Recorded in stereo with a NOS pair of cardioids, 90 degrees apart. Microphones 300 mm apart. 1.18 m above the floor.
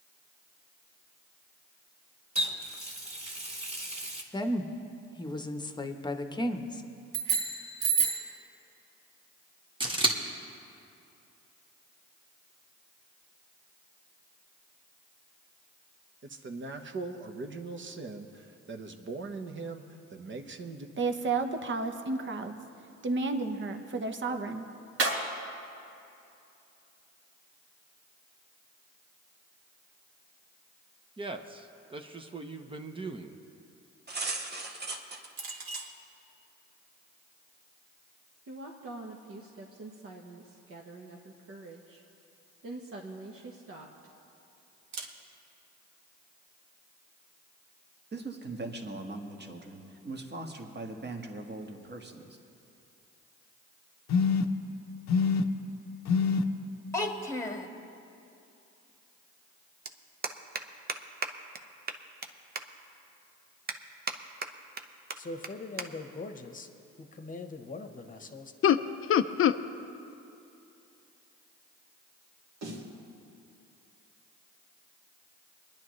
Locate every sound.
2.4 s a running tap: 20° right, 2.5 m
4.3 s a woman speaking: 15° left, 1.0 m
7.1 s a bicycle bell: 60° right, 3 m
9.8 s scissors: 15° right, 1.7 m
16.2 s a man speaking: 40° right, 1.2 m
21.0 s a woman speaking: 40° right, 1.1 m
25.0 s breaking glass: 55° right, 3 m
31.2 s a man speaking: 20° right, 0.8 m
34.1 s cutlery clinking: 35° right, 1.6 m
35.4 s a clink: 50° right, 1.7 m
38.5 s a woman speaking: 50° right, 1.2 m
44.9 s a camera shutter: 60° right, 1.6 m
48.1 s a man speaking: 35° right, 1.6 m
54.1 s a phone buzzing: 65° left, 0.8 m
56.9 s a child speaking: 10° left, 1.3 m
59.9 s a clap: 30° right, 0.8 m
65.2 s a man speaking: 30° left, 1.1 m
68.6 s laughter: 45° left, 0.5 m
72.6 s a snare drum: 60° right, 2.5 m